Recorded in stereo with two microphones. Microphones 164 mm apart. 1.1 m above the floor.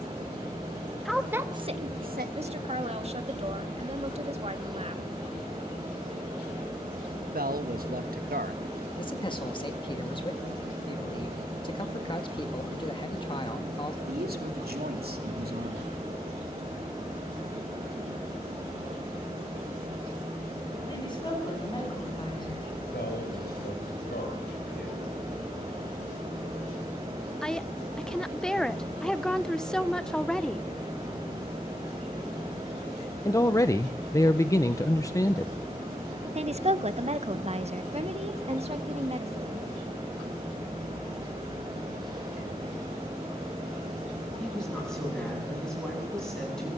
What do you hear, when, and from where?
1.1 s a woman speaking: centre (ahead or behind), 1.6 m; by 2.2 s 70° right (ahead or behind), 1.5 m
2.4 s a woman speaking: 40° right (ahead or behind), 2.0 m
7.3 s a man speaking: 65° right (ahead or behind), 1.2 m
9.0 s a man speaking: 30° left (ahead or behind), 1.9 m
14.1 s a man speaking: 70° right (ahead or behind), 2.5 m
20.9 s a woman speaking: 30° left (ahead or behind), 9 m
22.9 s a man speaking: 75° left (ahead or behind), 5.5 m
27.4 s a woman speaking: 5° left (ahead or behind), 0.8 m
33.2 s a man speaking: 20° left (ahead or behind), 0.7 m
36.4 s a woman speaking: 40° right (ahead or behind), 0.9 m
37.9 s a woman speaking: 40° right (ahead or behind), 1.7 m
44.4 s a woman speaking: 5° left (ahead or behind), 10 m